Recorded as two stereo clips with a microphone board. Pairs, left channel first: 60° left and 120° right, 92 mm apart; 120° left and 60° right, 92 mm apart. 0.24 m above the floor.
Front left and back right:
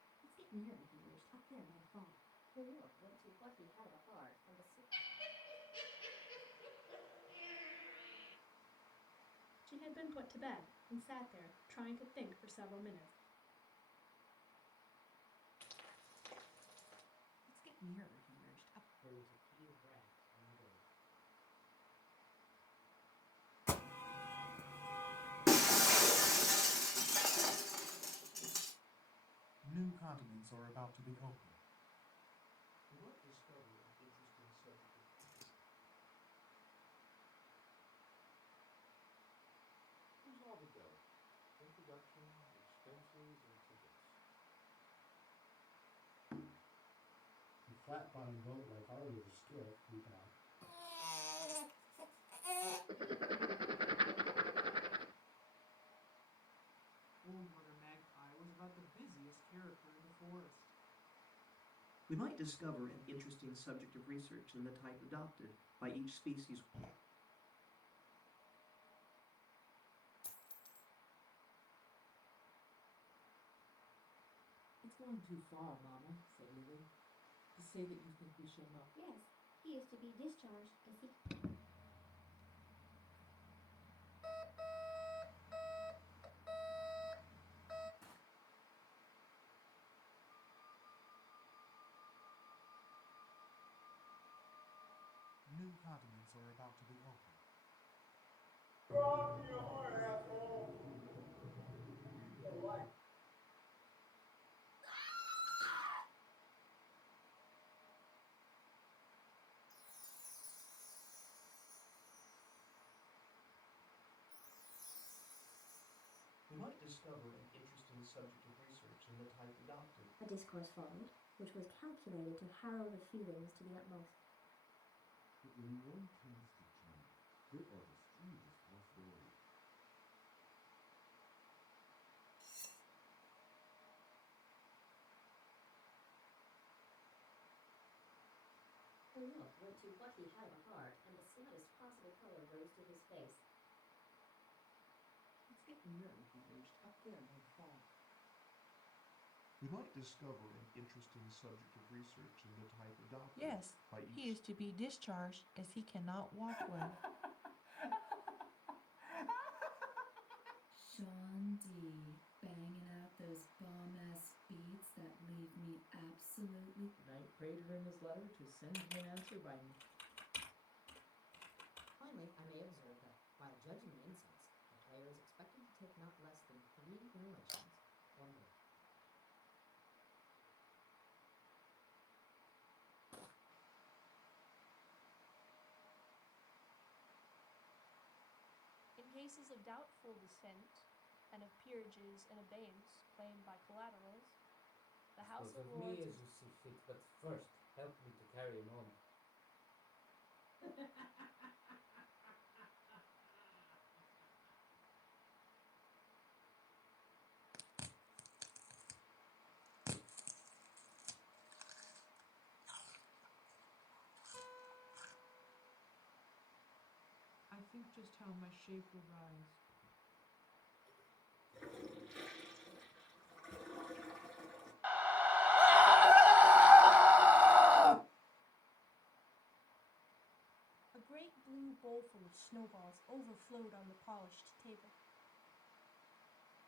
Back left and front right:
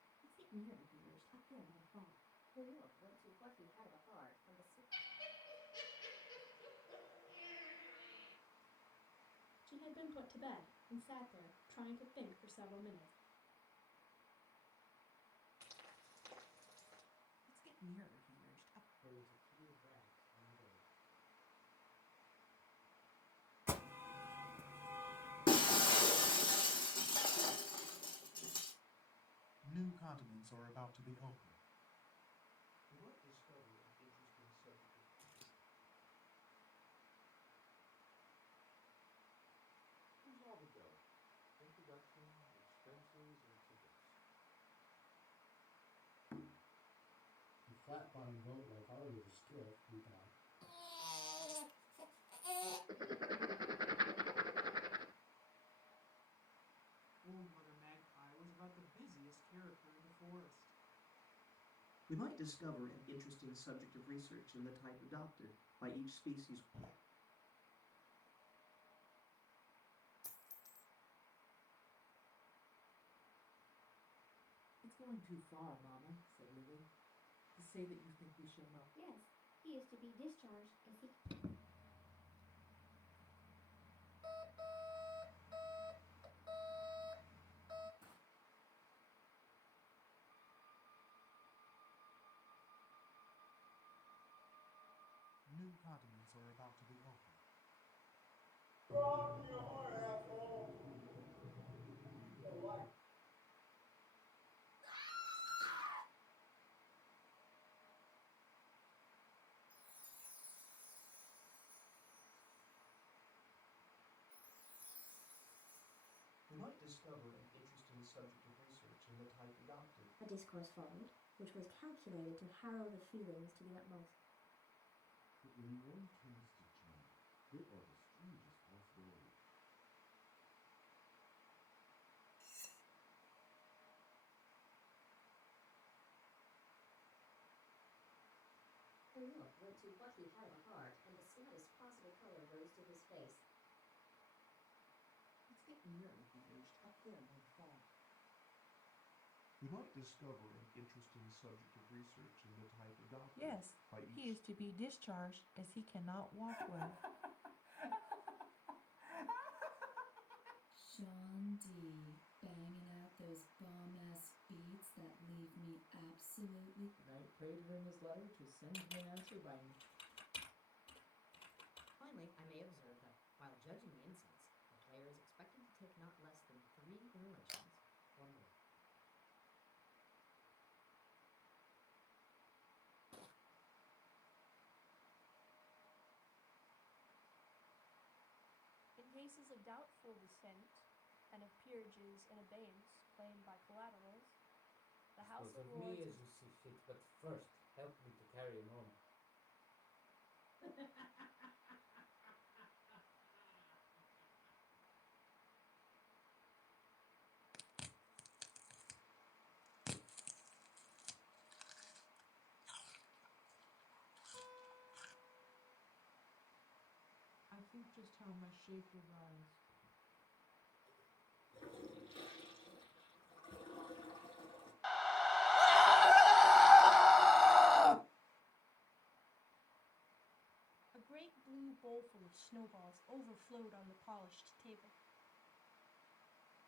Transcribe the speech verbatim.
It's getting near the years. Talk to them on the phone. Well, look, went too fluffy, had a heart from the sick. She had been put to bed and sat there, trying to think for several minutes. Let's get nearer, he urged. Up. There was a few breaths on the door. New continents are about to be opened. What discovery of interesting subject? Who's all the go? Introduction, expenses, and tickets. The flat bottom boat like ours is still, we thought. Old Mother Magpie was about the busiest character in the forest. We might discover an interesting subject of research in the type adopted by each species. It's going too far, Mama, said Lily. To say that you think we shall not. Yes, he is to be discharged, is he? New continents are about to be opened. Drop your heart, asshole! What? We might discover an interesting subject of research in the type adopted. A discourse followed, which was calculated to harrow the feelings to the utmost. But when one turns to China, there are the strangest possibilities. The look went to what he had at heart, and the slightest possible color rose to his face. Let's get near, he urged. Up there on the phone. We might discover an interesting subject of research in the type adopted. Yes, by each... he is to be discharged as he cannot walk well. Sean D. banging out those bomb-ass beats that leave me absolutely... The knight prayed her in his letter to send me an answer by me. Finally, I may observe that, while judging the insults, the player is expected to take not less than three iterations or more. In cases of doubtful descent and of peerages and abeyance claimed by collaterals, the House of Lords... me as you see fit, but first, help me to carry him home. I think just how my shape will rise. A great blue bowl full of snowballs overflowed on the polished table.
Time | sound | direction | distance
0.2 | a woman speaking | 35° right | 2.5 m
2.5 | a woman speaking | 55° left | 6 m
4.9 | laughter | 85° left | 5.5 m
9.7 | a woman speaking | 145° left | 3.5 m
15.6 | frying | 5° right | 6 m
17.5 | a woman speaking | 10° right | 1.4 m
19.0 | a man speaking | 20° right | 6 m
23.7 | an alarm | straight ahead | 1.2 m
25.5 | breaking glass | 150° left | 1.9 m
29.6 | a man speaking | 160° right | 1.7 m
32.9 | a man speaking | 45° left | 6 m
35.2 | scissors | 65° right | 2 m
40.2 | a man speaking | 5° right | 6.5 m
46.3 | knocking | 170° left | 1.2 m
47.7 | a man speaking | 130° left | 5.5 m
50.6 | a baby crying | 120° left | 1.9 m
52.9 | writing | 95° right | 0.7 m
57.2 | a woman speaking | 5° right | 2.5 m
62.1 | a man speaking | 150° left | 2.5 m
66.7 | a door slam | 35° right | 5 m
70.2 | a dropped coin | 70° left | 2 m
74.8 | a woman speaking | 55° left | 3.5 m
79.0 | a woman speaking | 45° left | 5.5 m
81.2 | an alarm | 35° right | 1.5 m
88.0 | crushing | 25° right | 5.5 m
90.3 | a flute | 15° left | 5 m
95.5 | a man speaking | 95° left | 1.1 m
98.9 | a shout | 50° right | 3.5 m
104.8 | a scream | 85° right | 3.5 m
109.7 | a chime | 15° left | 1.6 m
116.5 | a man speaking | 10° right | 7 m
120.2 | a woman speaking | straight ahead | 3 m
125.4 | a man speaking | 115° left | 2.5 m
132.4 | cutlery clinking | 70° left | 1.1 m
139.1 | a woman speaking | 70° left | 7.5 m
145.5 | a woman speaking | 15° right | 4.5 m
149.6 | a man speaking | 150° left | 1.3 m
153.4 | a woman speaking | 150° left | 1.0 m
156.5 | laughter | 15° right | 1.8 m
160.7 | a woman speaking | 135° left | 5.5 m
167.0 | a man speaking | 20° right | 3 m
168.7 | typing on a keyboard | 125° left | 5.5 m
172.0 | a man speaking | 155° right | 2 m
177.5 | a camera shutter | 25° left | 1.7 m
183.1 | crushing | 50° right | 1.4 m
189.0 | a woman speaking | 45° right | 1.0 m
195.2 | a man speaking | straight ahead | 6 m
200.6 | laughter | 70° left | 5 m
207.5 | chewing | 145° right | 1.0 m
214.3 | a guitar | 20° right | 3 m
217.5 | a woman speaking | 25° right | 2 m
219.7 | a toilet flushing | 145° left | 1.7 m
224.8 | a scream | 145° right | 1.4 m
230.9 | a woman speaking | 15° left | 1.2 m